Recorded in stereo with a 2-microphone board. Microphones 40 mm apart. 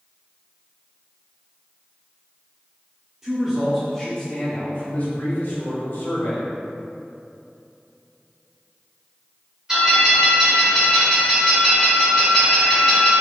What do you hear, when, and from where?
3.2 s a man speaking: 15° right (ahead or behind), 1.0 m; by 6.5 s 65° left (ahead or behind), 1.8 m
9.7 s a bell: 15° right (ahead or behind), 1.8 m